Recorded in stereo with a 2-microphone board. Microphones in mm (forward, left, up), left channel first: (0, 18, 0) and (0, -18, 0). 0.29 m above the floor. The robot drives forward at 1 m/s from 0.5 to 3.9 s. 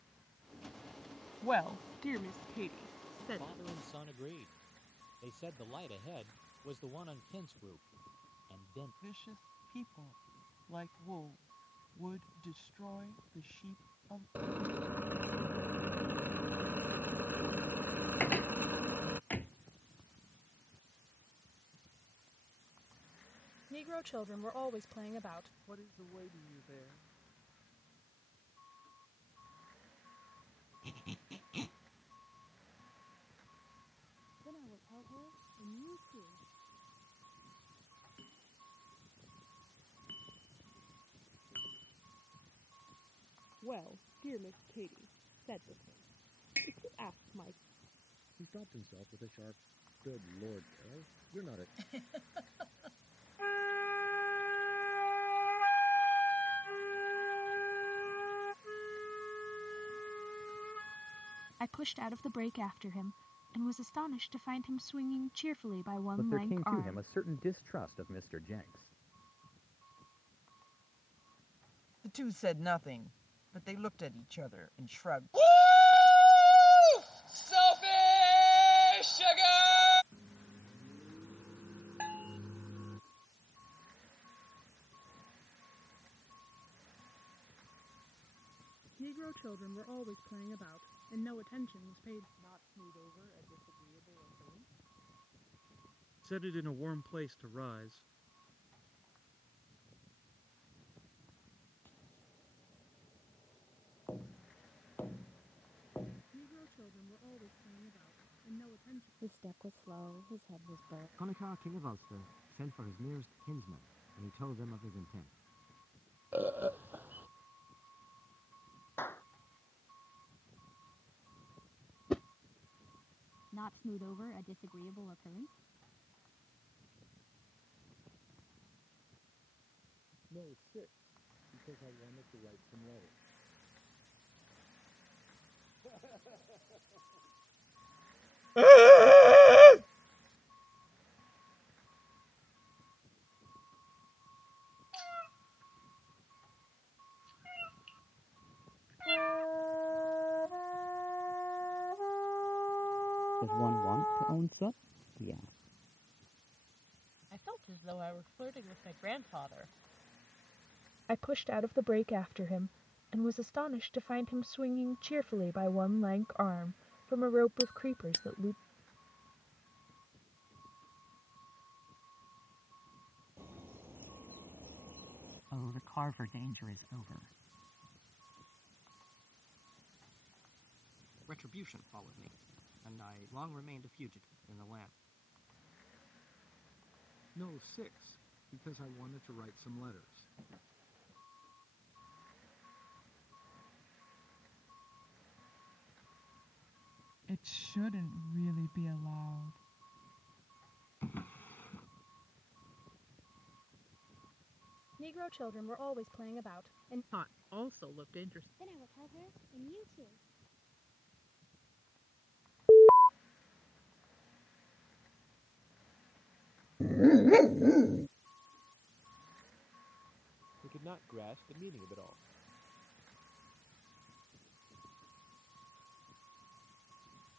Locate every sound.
1.4 s a woman speaking: 30° left (ahead or behind); by 3.6 s 10° left (ahead or behind)
3.4 s a man speaking: 10° left (ahead or behind)
9.0 s a woman speaking: 20° left (ahead or behind)
14.3 s a drill: 45° right (ahead or behind)
18.2 s a cupboard door: 40° left (ahead or behind)
23.7 s a woman speaking: 5° left (ahead or behind)
25.7 s a man speaking: 60° left (ahead or behind)
30.8 s a zipper: centre (ahead or behind)
34.4 s a woman speaking: 75° left (ahead or behind)
38.2 s a bell: 60° left (ahead or behind)
43.6 s a woman speaking: 50° left (ahead or behind)
46.6 s tapping: 65° right (ahead or behind)
48.4 s a man speaking: 35° right (ahead or behind)
51.8 s a giggle: 5° right (ahead or behind)
53.4 s a flute: 50° left (ahead or behind)
58.6 s a flute: 30° left (ahead or behind)
61.6 s a woman speaking: 15° right (ahead or behind)
66.2 s a man speaking: 40° left (ahead or behind)
72.0 s a woman speaking: 10° left (ahead or behind)
75.3 s a shout: 25° left (ahead or behind)
80.1 s a microwave: 45° right (ahead or behind)
82.0 s a bell: 35° right (ahead or behind)
89.0 s a woman speaking: 45° left (ahead or behind)
92.4 s a woman speaking: 55° right (ahead or behind)
96.2 s a man speaking: 10° right (ahead or behind)
101.8 s tapping: 60° left (ahead or behind)
106.3 s a woman speaking: 65° left (ahead or behind)
109.2 s a woman speaking: 80° right
111.2 s a man speaking: 60° right (ahead or behind)
116.3 s a bird: 55° right (ahead or behind)
119.0 s a clap: 75° left (ahead or behind)
122.1 s a whoosh: 20° left (ahead or behind)
123.5 s a woman speaking: 60° left (ahead or behind)
130.3 s a man speaking: 55° right (ahead or behind)
135.8 s laughter: 55° left (ahead or behind)
138.6 s a scream: 15° right (ahead or behind)
144.9 s a cat meowing: 25° right (ahead or behind)
149.1 s a flute: 55° left (ahead or behind)
153.4 s a man speaking: 75° left (ahead or behind)
157.3 s a woman speaking: 35° right (ahead or behind)
161.1 s a woman speaking: 30° right (ahead or behind)
167.6 s a bell: 40° left (ahead or behind)
173.4 s a bird: 70° right (ahead or behind)
175.5 s a woman speaking: 55° left (ahead or behind)
181.3 s a man speaking: 20° right (ahead or behind)
187.3 s a man speaking: 40° left (ahead or behind)
190.4 s a drawer: 70° right (ahead or behind)
197.3 s a woman speaking: 25° right (ahead or behind)
201.0 s a drawer: 55° left (ahead or behind)
205.0 s a woman speaking: 20° left (ahead or behind)
207.1 s a woman speaking: 60° right (ahead or behind)
208.6 s a woman speaking: 10° left (ahead or behind)
212.7 s an alarm: 25° left (ahead or behind)
216.8 s a dog barking: 10° left (ahead or behind)
220.6 s a man speaking: 60° right (ahead or behind)